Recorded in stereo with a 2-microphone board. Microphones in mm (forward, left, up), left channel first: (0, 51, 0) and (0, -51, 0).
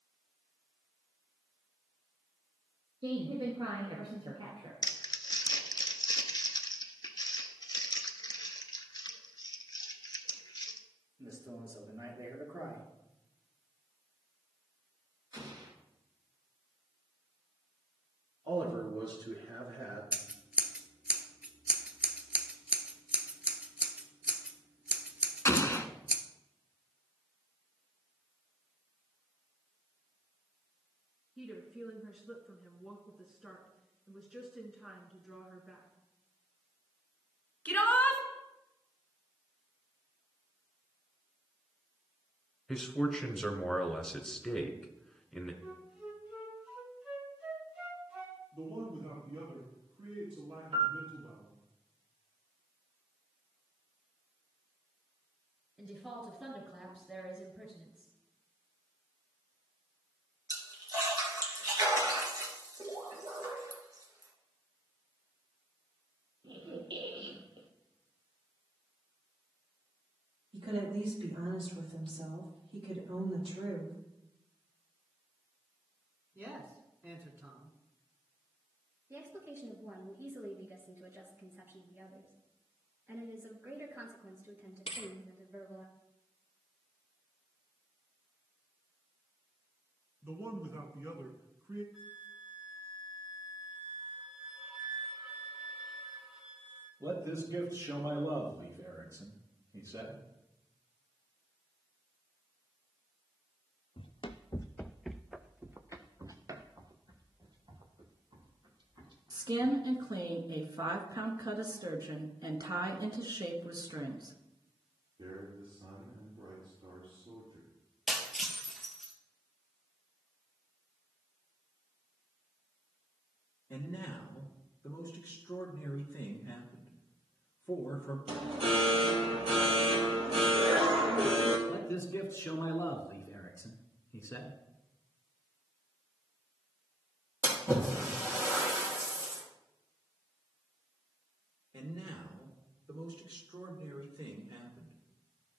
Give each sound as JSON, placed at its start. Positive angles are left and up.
{"t": 3.0, "sound": "a woman speaking", "side_deg": -60, "distance_m": 1.9}
{"t": 4.8, "sound": "crumpling", "side_deg": 45, "distance_m": 0.8}
{"t": 11.2, "sound": "a man speaking", "side_deg": -40, "distance_m": 3.0}
{"t": 15.3, "sound": "an explosion", "side_deg": -45, "distance_m": 2.0}
{"t": 18.5, "sound": "a man speaking", "side_deg": -55, "distance_m": 4.0}
{"t": 20.1, "sound": "scissors", "side_deg": -15, "distance_m": 0.7}
{"t": 25.4, "sound": "an explosion", "side_deg": 30, "distance_m": 0.6}
{"t": 31.4, "sound": "a woman speaking", "side_deg": -5, "distance_m": 1.6}
{"t": 37.6, "sound": "a shout", "side_deg": 20, "distance_m": 1.3}
{"t": 42.7, "sound": "a man speaking", "side_deg": 5, "distance_m": 1.2}
{"t": 45.6, "sound": "a flute", "side_deg": -15, "distance_m": 5.0}
{"t": 48.5, "sound": "a man speaking", "side_deg": -60, "distance_m": 3.0}
{"t": 50.7, "sound": "a piano", "side_deg": -65, "distance_m": 3.0}
{"t": 55.8, "sound": "a woman speaking", "side_deg": -10, "distance_m": 1.4}
{"t": 60.5, "sound": "a splash", "side_deg": -40, "distance_m": 2.0}
{"t": 66.4, "sound": "a squeak", "side_deg": -55, "distance_m": 1.7}
{"t": 70.5, "sound": "a woman speaking", "side_deg": -75, "distance_m": 4.5}
{"t": 76.3, "sound": "a man speaking", "side_deg": -20, "distance_m": 1.4}
{"t": 79.1, "sound": "a woman speaking", "side_deg": -20, "distance_m": 2.5}
{"t": 84.9, "sound": "a thud", "side_deg": 70, "distance_m": 0.8}
{"t": 90.2, "sound": "a man speaking", "side_deg": -25, "distance_m": 1.6}
{"t": 91.9, "sound": "a flute", "side_deg": -5, "distance_m": 1.6}
{"t": 97.0, "sound": "a man speaking", "side_deg": -35, "distance_m": 3.0}
{"t": 104.0, "sound": "running footsteps", "side_deg": 65, "distance_m": 0.7}
{"t": 109.3, "sound": "a woman speaking", "side_deg": -40, "distance_m": 1.4}
{"t": 115.2, "sound": "a man speaking", "side_deg": -55, "distance_m": 3.0}
{"t": 118.1, "sound": "breaking glass", "side_deg": 0, "distance_m": 1.8}
{"t": 123.7, "sound": "a man speaking", "side_deg": 25, "distance_m": 1.8}
{"t": 128.3, "sound": "an alarm", "side_deg": -70, "distance_m": 2.0}
{"t": 131.7, "sound": "a man speaking", "side_deg": 25, "distance_m": 1.2}
{"t": 137.4, "sound": "a splash", "side_deg": -20, "distance_m": 4.0}
{"t": 141.7, "sound": "a man speaking", "side_deg": -45, "distance_m": 2.5}